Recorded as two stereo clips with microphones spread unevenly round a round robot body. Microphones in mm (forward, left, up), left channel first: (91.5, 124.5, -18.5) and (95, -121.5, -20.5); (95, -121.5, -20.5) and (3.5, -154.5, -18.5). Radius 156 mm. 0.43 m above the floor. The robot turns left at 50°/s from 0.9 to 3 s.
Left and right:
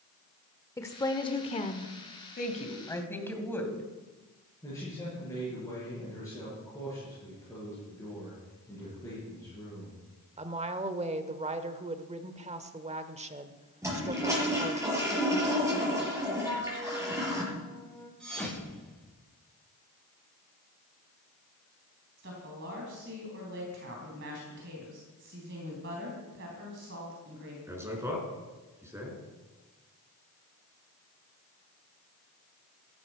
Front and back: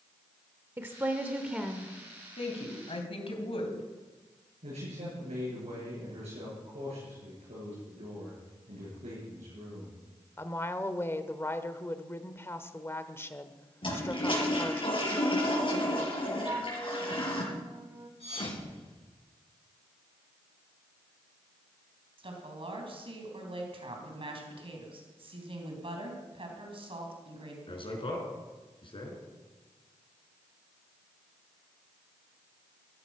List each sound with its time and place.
0.8 s a woman speaking: 160° left, 0.8 m; by 1.9 s 105° left, 0.8 m
2.4 s a woman speaking: 40° left, 3 m; by 3.9 s 10° left, 3 m
4.6 s a man speaking: 170° left, 7 m
10.4 s a woman speaking: 35° right, 1.2 m
13.8 s a toilet flushing: 10° right, 5.5 m
16.4 s a flute: 165° left, 1.4 m
18.2 s a thud: 5° left, 5 m
22.2 s a woman speaking: 140° right, 3.5 m
27.7 s a man speaking: 10° right, 5 m